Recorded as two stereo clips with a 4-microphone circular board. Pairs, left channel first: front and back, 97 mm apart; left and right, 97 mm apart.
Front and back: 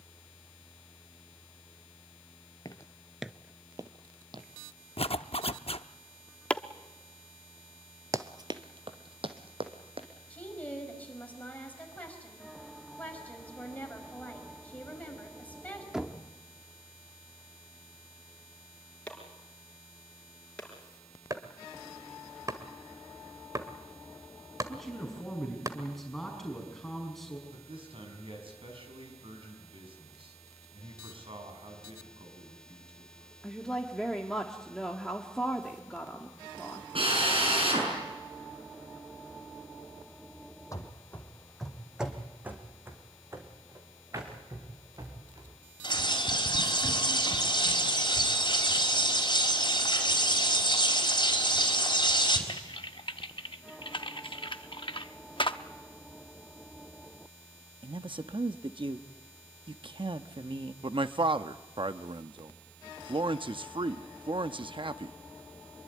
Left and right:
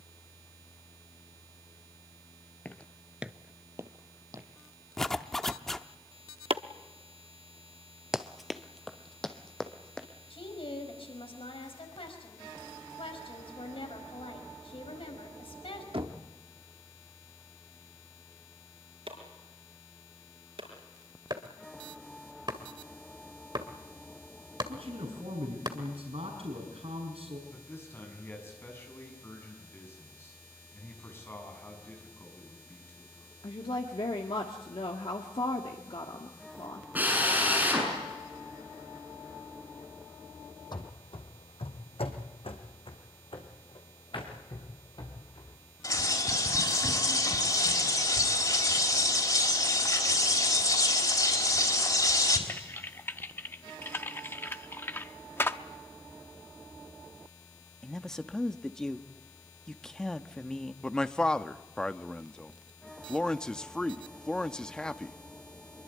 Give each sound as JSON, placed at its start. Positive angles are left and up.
{"t": 2.6, "sound": "footsteps", "azimuth_deg": 25, "distance_m": 0.9}
{"t": 5.0, "sound": "a zipper", "azimuth_deg": 5, "distance_m": 0.6}
{"t": 6.5, "sound": "chopping", "azimuth_deg": -80, "distance_m": 0.9}
{"t": 8.1, "sound": "running footsteps", "azimuth_deg": -170, "distance_m": 0.8}
{"t": 10.3, "sound": "a woman speaking", "azimuth_deg": 75, "distance_m": 5.0}
{"t": 15.9, "sound": "knocking", "azimuth_deg": -95, "distance_m": 1.4}
{"t": 19.1, "sound": "chopping", "azimuth_deg": -80, "distance_m": 5.5}
{"t": 21.3, "sound": "chopping", "azimuth_deg": -130, "distance_m": 1.9}
{"t": 24.7, "sound": "a man speaking", "azimuth_deg": -90, "distance_m": 5.0}
{"t": 27.5, "sound": "a man speaking", "azimuth_deg": 155, "distance_m": 6.0}
{"t": 33.4, "sound": "a woman speaking", "azimuth_deg": 80, "distance_m": 1.5}
{"t": 37.0, "sound": "a drill", "azimuth_deg": -165, "distance_m": 7.5}
{"t": 40.7, "sound": "running footsteps", "azimuth_deg": 55, "distance_m": 2.0}
{"t": 45.8, "sound": "a bird", "azimuth_deg": 40, "distance_m": 4.0}
{"t": 52.5, "sound": "typing on a keyboard", "azimuth_deg": 25, "distance_m": 0.8}
{"t": 57.8, "sound": "a man speaking", "azimuth_deg": 175, "distance_m": 0.9}
{"t": 60.8, "sound": "a man speaking", "azimuth_deg": 170, "distance_m": 0.7}